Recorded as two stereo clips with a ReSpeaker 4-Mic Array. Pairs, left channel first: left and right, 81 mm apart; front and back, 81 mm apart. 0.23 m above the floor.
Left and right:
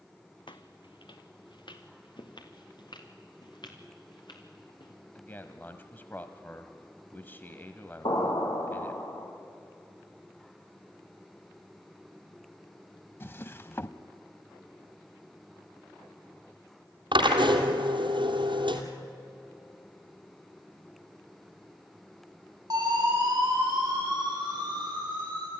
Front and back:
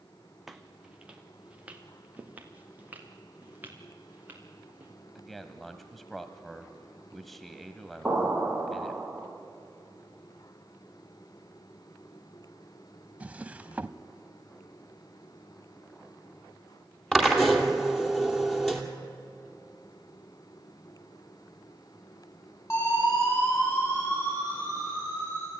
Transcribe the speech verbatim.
Again, lunch was brought for her, which she ate alone, and it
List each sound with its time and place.
0.5 s footsteps: 95° left, 1.0 m; by 4.9 s 115° left, 5.5 m
5.2 s a man speaking: 85° left, 1.2 m
8.1 s an explosion: 100° left, 5 m
13.2 s a drawer: 120° left, 0.7 m
17.1 s a drill: 85° right, 2.5 m
22.7 s a siren: 55° right, 9.5 m